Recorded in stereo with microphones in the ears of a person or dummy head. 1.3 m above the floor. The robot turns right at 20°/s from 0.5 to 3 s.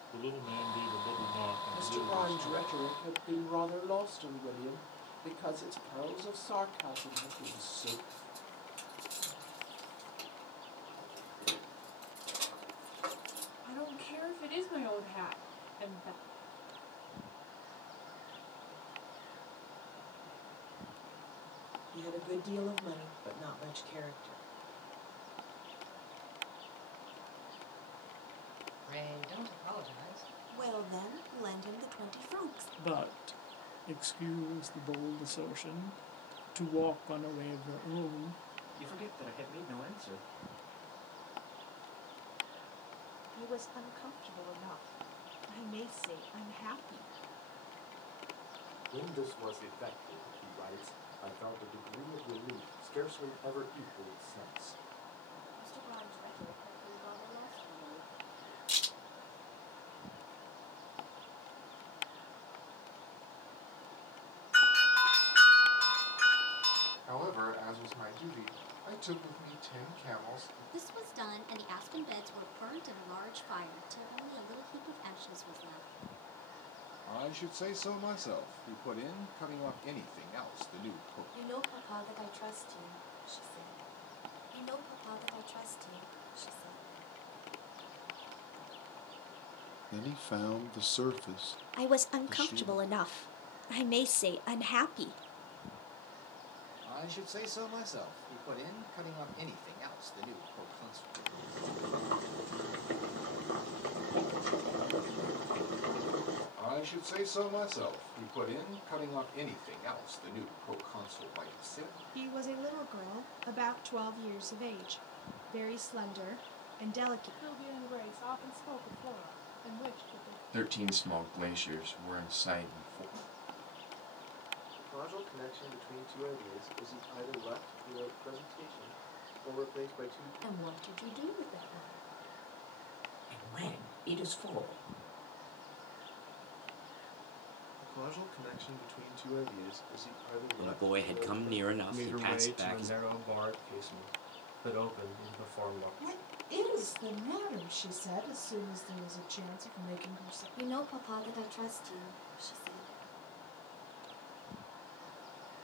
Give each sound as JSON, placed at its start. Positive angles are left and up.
{"t": 0.1, "sound": "a man speaking", "azimuth_deg": 155, "distance_m": 1.0}
{"t": 1.7, "sound": "a woman speaking", "side_deg": 45, "distance_m": 2.0}
{"t": 7.0, "sound": "a squeak", "side_deg": -30, "distance_m": 0.7}
{"t": 13.6, "sound": "a woman speaking", "side_deg": 35, "distance_m": 1.4}
{"t": 21.9, "sound": "a woman speaking", "side_deg": 5, "distance_m": 1.5}
{"t": 28.9, "sound": "a man speaking", "side_deg": -45, "distance_m": 1.4}
{"t": 30.5, "sound": "a woman speaking", "side_deg": -85, "distance_m": 0.7}
{"t": 32.8, "sound": "a woman speaking", "side_deg": 50, "distance_m": 0.5}
{"t": 38.8, "sound": "a man speaking", "side_deg": -5, "distance_m": 1.3}
{"t": 43.3, "sound": "a woman speaking", "side_deg": 10, "distance_m": 0.7}
{"t": 48.9, "sound": "a man speaking", "side_deg": 10, "distance_m": 1.5}
{"t": 55.6, "sound": "a woman speaking", "side_deg": -25, "distance_m": 2.0}
{"t": 58.7, "sound": "a crack", "side_deg": 25, "distance_m": 2.0}
{"t": 64.5, "sound": "a doorbell", "side_deg": 10, "distance_m": 1.4}
{"t": 67.1, "sound": "a man speaking", "side_deg": -15, "distance_m": 2.5}
{"t": 70.7, "sound": "a woman speaking", "side_deg": -70, "distance_m": 0.7}
{"t": 77.1, "sound": "a man speaking", "side_deg": 50, "distance_m": 0.6}
{"t": 81.3, "sound": "a woman speaking", "side_deg": 10, "distance_m": 2.0}
{"t": 84.5, "sound": "a woman speaking", "side_deg": 65, "distance_m": 0.9}
{"t": 89.9, "sound": "a man speaking", "side_deg": 40, "distance_m": 0.6}
{"t": 91.8, "sound": "a woman speaking", "side_deg": 55, "distance_m": 0.6}
{"t": 96.8, "sound": "a man speaking", "side_deg": -15, "distance_m": 0.9}
{"t": 101.1, "sound": "boiling", "side_deg": -50, "distance_m": 1.1}
{"t": 106.6, "sound": "a man speaking", "side_deg": 20, "distance_m": 1.9}
{"t": 112.2, "sound": "a woman speaking", "side_deg": -40, "distance_m": 0.5}
{"t": 117.4, "sound": "a woman speaking", "side_deg": 20, "distance_m": 0.6}
{"t": 120.5, "sound": "a man speaking", "side_deg": -40, "distance_m": 1.4}
{"t": 123.1, "sound": "a snare drum", "side_deg": -25, "distance_m": 1.1}
{"t": 124.8, "sound": "a man speaking", "side_deg": 0, "distance_m": 2.0}
{"t": 130.4, "sound": "a woman speaking", "side_deg": 65, "distance_m": 0.8}
{"t": 133.3, "sound": "a woman speaking", "side_deg": 10, "distance_m": 1.6}
{"t": 137.8, "sound": "a man speaking", "side_deg": 55, "distance_m": 0.9}
{"t": 140.6, "sound": "a man speaking", "side_deg": -75, "distance_m": 0.7}
{"t": 141.9, "sound": "a man speaking", "side_deg": -45, "distance_m": 1.2}
{"t": 146.0, "sound": "a woman speaking", "side_deg": -35, "distance_m": 1.6}
{"t": 150.6, "sound": "a woman speaking", "side_deg": 15, "distance_m": 1.8}